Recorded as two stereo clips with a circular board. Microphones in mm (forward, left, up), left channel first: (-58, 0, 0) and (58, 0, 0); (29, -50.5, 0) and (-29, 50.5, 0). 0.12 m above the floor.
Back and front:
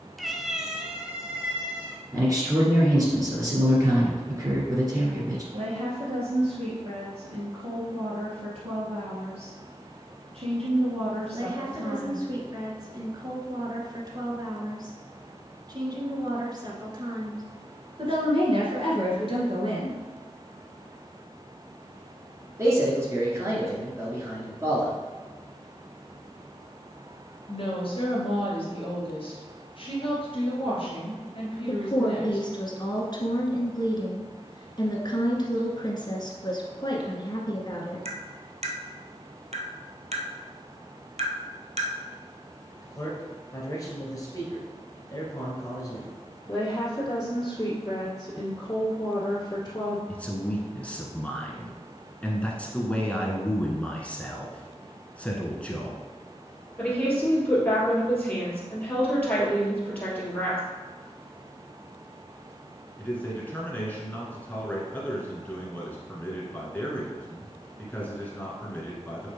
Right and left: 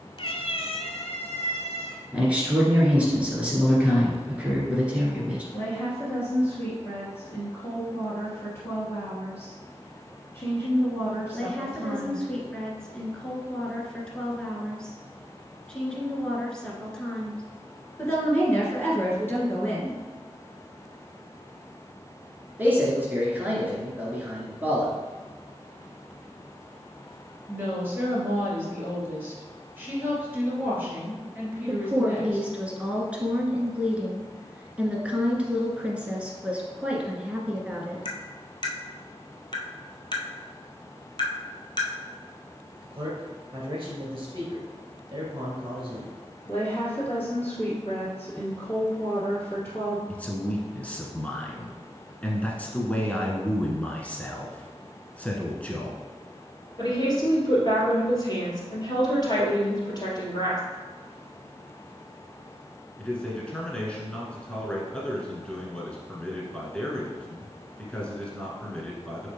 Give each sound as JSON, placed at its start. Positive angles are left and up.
{"t": 0.2, "sound": "a cat meowing", "azimuth_deg": -90, "distance_m": 0.5}
{"t": 2.1, "sound": "a man speaking", "azimuth_deg": 45, "distance_m": 2.0}
{"t": 5.5, "sound": "a woman speaking", "azimuth_deg": 5, "distance_m": 2.5}
{"t": 11.3, "sound": "a woman speaking", "azimuth_deg": 15, "distance_m": 1.5}
{"t": 18.0, "sound": "a woman speaking", "azimuth_deg": 0, "distance_m": 2.5}
{"t": 22.6, "sound": "a man speaking", "azimuth_deg": 55, "distance_m": 1.8}
{"t": 27.5, "sound": "a woman speaking", "azimuth_deg": -175, "distance_m": 2.5}
{"t": 31.7, "sound": "a woman speaking", "azimuth_deg": -165, "distance_m": 1.5}
{"t": 38.0, "sound": "tapping", "azimuth_deg": -15, "distance_m": 1.0}
{"t": 42.8, "sound": "a man speaking", "azimuth_deg": 140, "distance_m": 1.7}
{"t": 46.5, "sound": "a woman speaking", "azimuth_deg": -125, "distance_m": 2.0}
{"t": 50.1, "sound": "a man speaking", "azimuth_deg": -120, "distance_m": 1.1}
{"t": 56.8, "sound": "a woman speaking", "azimuth_deg": -105, "distance_m": 2.5}
{"t": 63.0, "sound": "a man speaking", "azimuth_deg": -130, "distance_m": 1.6}